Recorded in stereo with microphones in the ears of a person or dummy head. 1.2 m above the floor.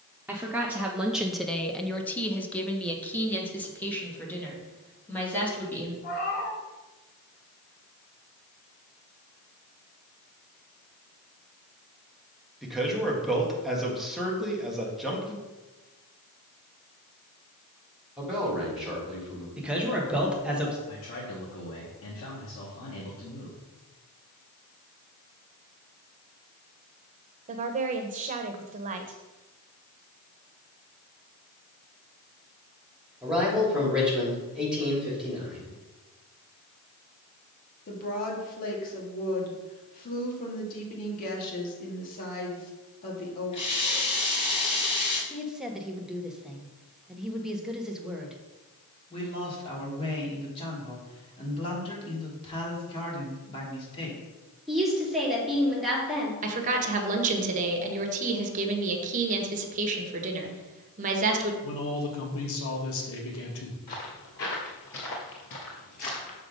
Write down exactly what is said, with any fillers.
I forgot to have luncheon today, and your tea has given me a keen anticipation for dinner. My zest would be in Because you are built as absurdly as a jumpy A bell rang sharply from the Because you are built as abs I tried to look away and found myself unable to move. The barbarians shouted with delight. Arrival from Richmond, eighteen fifty-nine. The broad flakes of wood flew from the deepening gashes in the sides of the oak. He had said that he would do this thing, and he would be as good as his word. We lost our way in the jungle and blundered into Tal's garden by mistake. He used to say that being without them. I forgot to have luncheon today, and your tea has given me a keen anticipation for dinner. My zest would When all the company saw this, they began to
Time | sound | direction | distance
0.3 | a woman speaking | 10° right (ahead or behind) | 0.7 m
6.0 | a cat meowing | 50° left (ahead or behind) | 1.8 m
12.6 | a man speaking | centre (ahead or behind) | 1.5 m
18.2 | a man speaking | centre (ahead or behind) | 3 m
19.6 | a man speaking | centre (ahead or behind) | 1.2 m
20.9 | a man speaking | 65° left (ahead or behind) | 1.3 m
27.5 | a woman speaking | 40° right (ahead or behind) | 0.8 m
33.2 | a man speaking | 5° right (ahead or behind) | 2.5 m
37.9 | a woman speaking | 45° left (ahead or behind) | 2 m
43.5 | a running tap | 35° left (ahead or behind) | 2.5 m
45.3 | a woman speaking | centre (ahead or behind) | 1.0 m
49.1 | a man speaking | 25° left (ahead or behind) | 2.5 m
54.7 | a woman speaking | centre (ahead or behind) | 2 m
56.4 | a woman speaking | 40° right (ahead or behind) | 1.4 m
61.6 | a man speaking | 65° left (ahead or behind) | 1.6 m
63.9 | footsteps | 45° left (ahead or behind) | 2.0 m